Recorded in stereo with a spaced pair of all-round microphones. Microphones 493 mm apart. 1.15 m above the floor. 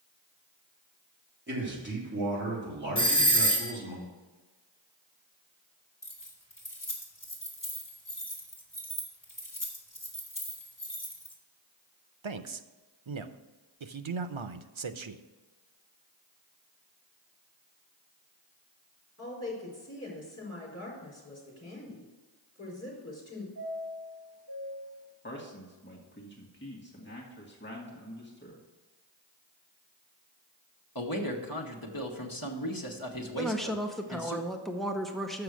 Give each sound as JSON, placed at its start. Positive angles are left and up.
{"t": 1.5, "sound": "a man speaking", "side_deg": -25, "distance_m": 3.0}
{"t": 3.0, "sound": "a doorbell", "side_deg": 65, "distance_m": 1.4}
{"t": 6.0, "sound": "keys jangling", "side_deg": 40, "distance_m": 2.0}
{"t": 12.2, "sound": "a man speaking", "side_deg": -80, "distance_m": 0.7}
{"t": 19.2, "sound": "a woman speaking", "side_deg": 30, "distance_m": 4.5}
{"t": 23.6, "sound": "a chime", "side_deg": -55, "distance_m": 2.0}
{"t": 25.2, "sound": "a man speaking", "side_deg": 25, "distance_m": 1.7}
{"t": 30.9, "sound": "a man speaking", "side_deg": 45, "distance_m": 1.3}
{"t": 33.4, "sound": "a woman speaking", "side_deg": 0, "distance_m": 0.7}